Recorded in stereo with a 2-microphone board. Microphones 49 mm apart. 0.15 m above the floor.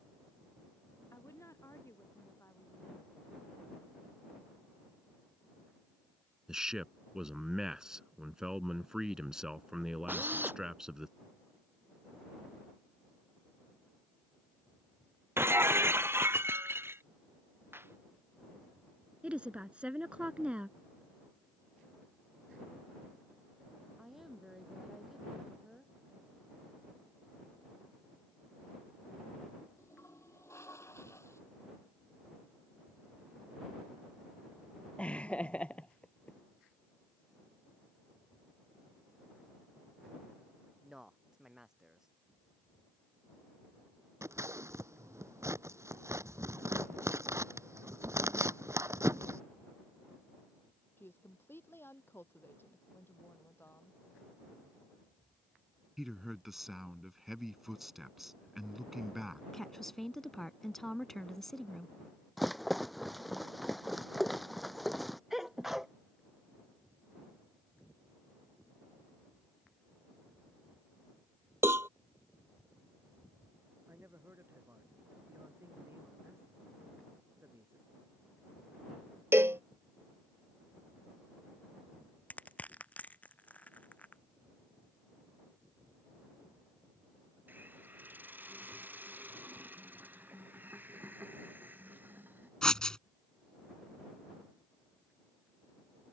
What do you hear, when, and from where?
1.1 s a woman speaking: 70° left (ahead or behind); by 3.0 s 65° left (ahead or behind)
6.5 s a man speaking: 15° right (ahead or behind)
10.1 s a drill: 45° right (ahead or behind)
15.4 s breaking glass: 55° right (ahead or behind)
17.7 s a clap: 50° right (ahead or behind)
19.2 s a woman speaking: 25° right (ahead or behind)
24.0 s a woman speaking: 5° right (ahead or behind)
29.8 s a toilet flushing: 70° left (ahead or behind)
35.0 s laughter: 25° left (ahead or behind)
40.8 s a man speaking: 10° right (ahead or behind)
44.2 s scissors: 75° right (ahead or behind)
51.0 s a woman speaking: 50° left (ahead or behind)
56.0 s a man speaking: 5° right (ahead or behind)
59.5 s a woman speaking: 5° left (ahead or behind)
62.4 s a rattle: centre (ahead or behind)
65.3 s a sneeze: 5° right (ahead or behind)
71.6 s a cowbell: 60° right (ahead or behind)
73.9 s a man speaking: 55° right (ahead or behind)
79.3 s a cowbell: 60° right (ahead or behind)
82.3 s crushing: 30° left (ahead or behind)
87.5 s a hiss: 40° right (ahead or behind)
92.6 s writing: 15° left (ahead or behind)